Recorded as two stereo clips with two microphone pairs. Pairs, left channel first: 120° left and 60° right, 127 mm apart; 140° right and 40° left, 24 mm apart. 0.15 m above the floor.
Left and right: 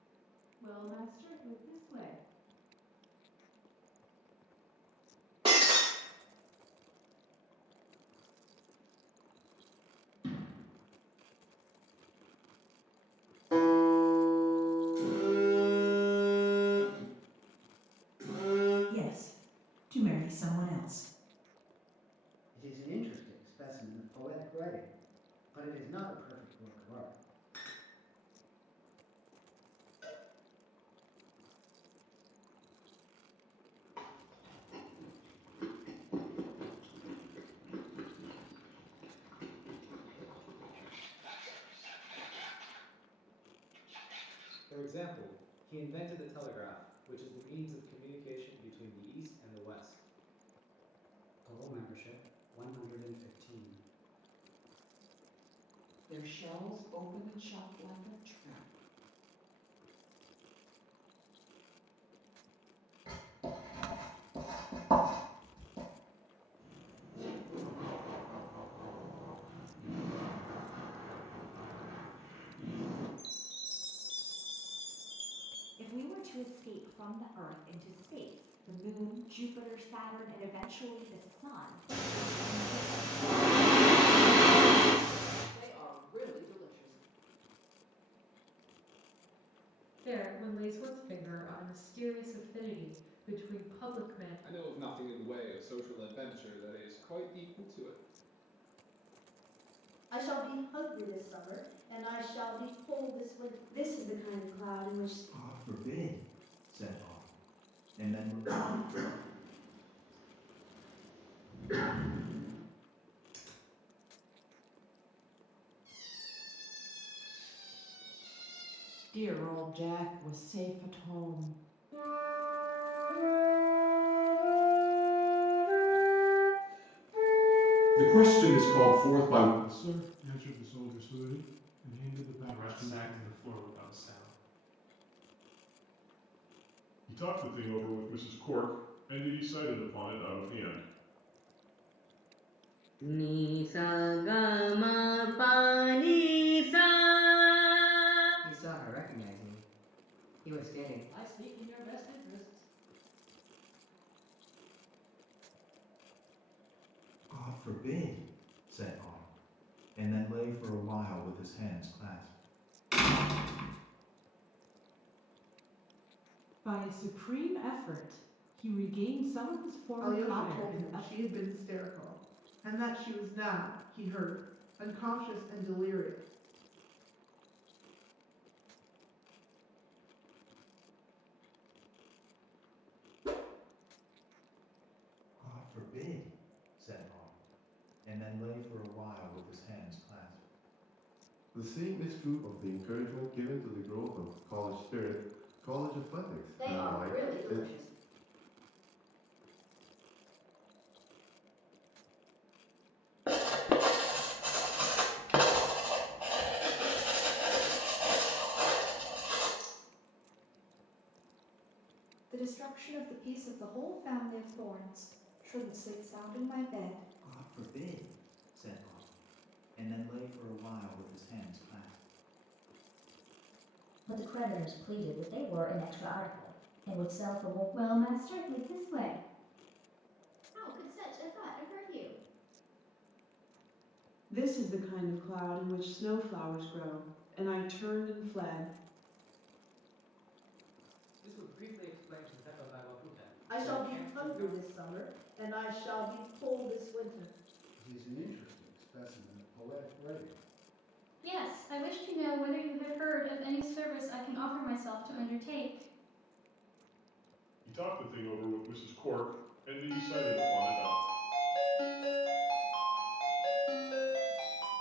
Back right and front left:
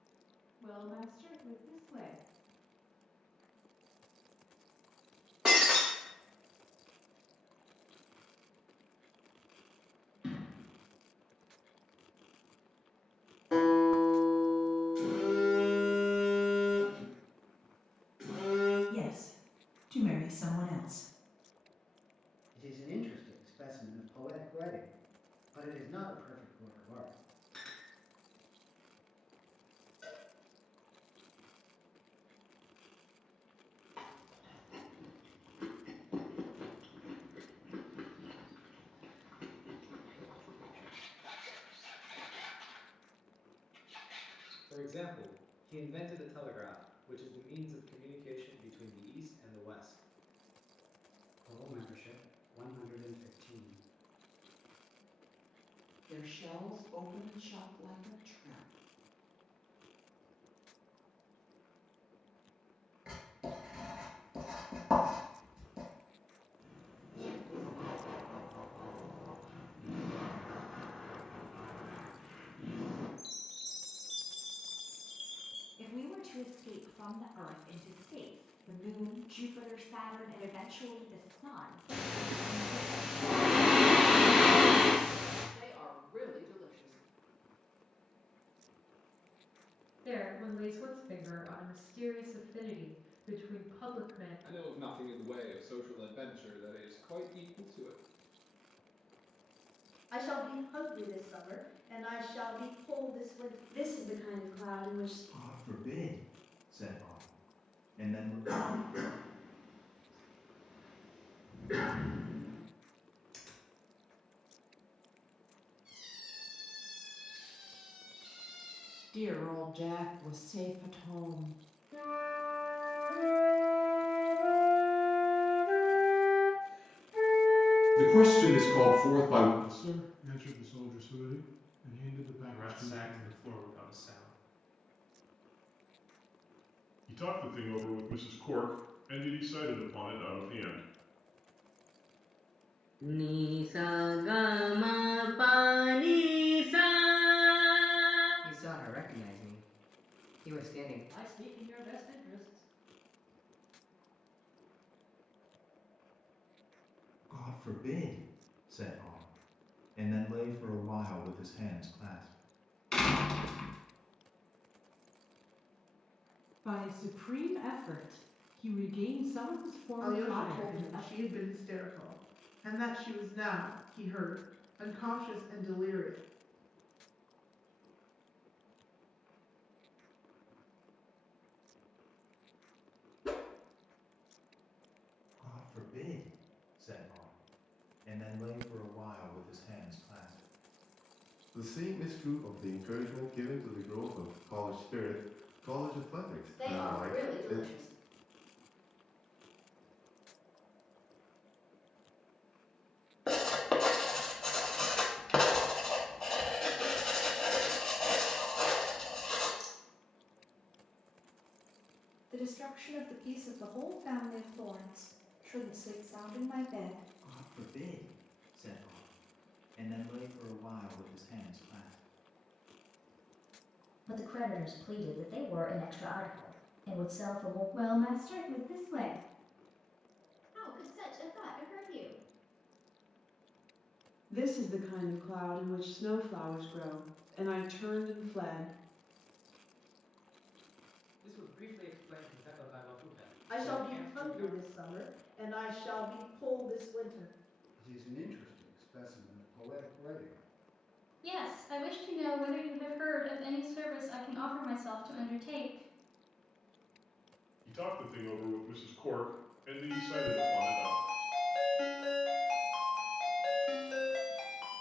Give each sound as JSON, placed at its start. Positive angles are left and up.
{"t": 0.6, "sound": "a woman speaking", "azimuth_deg": -5, "distance_m": 1.5}
{"t": 5.5, "sound": "breaking glass", "azimuth_deg": -20, "distance_m": 1.5}
{"t": 10.2, "sound": "an explosion", "azimuth_deg": -15, "distance_m": 1.9}
{"t": 13.5, "sound": "a guitar", "azimuth_deg": -30, "distance_m": 2.0}
{"t": 14.9, "sound": "a phone buzzing", "azimuth_deg": -10, "distance_m": 1.6}
{"t": 18.9, "sound": "a woman speaking", "azimuth_deg": -35, "distance_m": 1.2}
{"t": 22.6, "sound": "a man speaking", "azimuth_deg": 155, "distance_m": 1.5}
{"t": 27.5, "sound": "a clink", "azimuth_deg": 175, "distance_m": 0.6}
{"t": 30.0, "sound": "a cowbell", "azimuth_deg": -125, "distance_m": 1.7}
{"t": 34.0, "sound": "chewing", "azimuth_deg": 20, "distance_m": 1.6}
{"t": 40.7, "sound": "a squeak", "azimuth_deg": -55, "distance_m": 0.8}
{"t": 44.7, "sound": "a man speaking", "azimuth_deg": 140, "distance_m": 1.2}
{"t": 51.5, "sound": "a man speaking", "azimuth_deg": 135, "distance_m": 1.4}
{"t": 56.1, "sound": "a woman speaking", "azimuth_deg": -30, "distance_m": 1.7}
{"t": 63.1, "sound": "writing", "azimuth_deg": -15, "distance_m": 1.3}
{"t": 66.6, "sound": "laughter", "azimuth_deg": -50, "distance_m": 1.6}
{"t": 73.2, "sound": "a chime", "azimuth_deg": -45, "distance_m": 0.6}
{"t": 75.8, "sound": "a woman speaking", "azimuth_deg": -25, "distance_m": 1.4}
{"t": 81.9, "sound": "breathing", "azimuth_deg": -5, "distance_m": 1.9}
{"t": 85.5, "sound": "a woman speaking", "azimuth_deg": 125, "distance_m": 1.1}
{"t": 90.0, "sound": "a woman speaking", "azimuth_deg": 30, "distance_m": 1.9}
{"t": 94.4, "sound": "a man speaking", "azimuth_deg": 25, "distance_m": 2.0}
{"t": 100.1, "sound": "a woman speaking", "azimuth_deg": 100, "distance_m": 1.2}
{"t": 103.7, "sound": "a woman speaking", "azimuth_deg": 110, "distance_m": 1.6}
{"t": 105.3, "sound": "a man speaking", "azimuth_deg": -10, "distance_m": 1.6}
{"t": 108.5, "sound": "a cough", "azimuth_deg": 10, "distance_m": 2.0}
{"t": 113.3, "sound": "a finger snap", "azimuth_deg": -75, "distance_m": 1.8}
{"t": 115.8, "sound": "a squeak", "azimuth_deg": 0, "distance_m": 1.9}
{"t": 119.1, "sound": "a woman speaking", "azimuth_deg": -20, "distance_m": 1.0}
{"t": 121.9, "sound": "a flute", "azimuth_deg": -30, "distance_m": 1.1}
{"t": 128.0, "sound": "a man speaking", "azimuth_deg": 50, "distance_m": 1.6}
{"t": 129.6, "sound": "a man speaking", "azimuth_deg": 145, "distance_m": 1.8}
{"t": 132.5, "sound": "a man speaking", "azimuth_deg": -75, "distance_m": 1.7}
{"t": 137.1, "sound": "a man speaking", "azimuth_deg": 125, "distance_m": 1.5}
{"t": 143.0, "sound": "singing", "azimuth_deg": 50, "distance_m": 0.7}
{"t": 148.4, "sound": "a man speaking", "azimuth_deg": 170, "distance_m": 1.4}
{"t": 151.1, "sound": "a man speaking", "azimuth_deg": 55, "distance_m": 1.4}
{"t": 157.3, "sound": "a man speaking", "azimuth_deg": 155, "distance_m": 1.2}
{"t": 162.9, "sound": "a door slam", "azimuth_deg": -140, "distance_m": 0.8}
{"t": 166.7, "sound": "a woman speaking", "azimuth_deg": 0, "distance_m": 1.0}
{"t": 170.0, "sound": "a woman speaking", "azimuth_deg": -50, "distance_m": 1.6}
{"t": 183.2, "sound": "a whoosh", "azimuth_deg": -45, "distance_m": 0.5}
{"t": 185.4, "sound": "a man speaking", "azimuth_deg": -60, "distance_m": 1.9}
{"t": 191.5, "sound": "a man speaking", "azimuth_deg": -5, "distance_m": 1.4}
{"t": 196.6, "sound": "a woman speaking", "azimuth_deg": -90, "distance_m": 1.8}
{"t": 203.3, "sound": "writing", "azimuth_deg": -115, "distance_m": 0.7}
{"t": 209.6, "sound": "a rattle", "azimuth_deg": -50, "distance_m": 0.9}
{"t": 212.3, "sound": "a woman speaking", "azimuth_deg": 10, "distance_m": 2.0}
{"t": 217.2, "sound": "a man speaking", "azimuth_deg": 25, "distance_m": 1.6}
{"t": 224.1, "sound": "a woman speaking", "azimuth_deg": 145, "distance_m": 1.4}
{"t": 227.7, "sound": "a woman speaking", "azimuth_deg": 60, "distance_m": 1.7}
{"t": 230.5, "sound": "a woman speaking", "azimuth_deg": -115, "distance_m": 1.6}
{"t": 234.3, "sound": "a woman speaking", "azimuth_deg": 15, "distance_m": 1.5}
{"t": 241.2, "sound": "a man speaking", "azimuth_deg": 70, "distance_m": 1.8}
{"t": 243.5, "sound": "a woman speaking", "azimuth_deg": -115, "distance_m": 1.8}
{"t": 247.8, "sound": "a man speaking", "azimuth_deg": 115, "distance_m": 1.3}
{"t": 251.2, "sound": "a woman speaking", "azimuth_deg": -5, "distance_m": 1.4}
{"t": 257.6, "sound": "a man speaking", "azimuth_deg": -30, "distance_m": 1.9}
{"t": 259.9, "sound": "a ringtone", "azimuth_deg": 100, "distance_m": 1.1}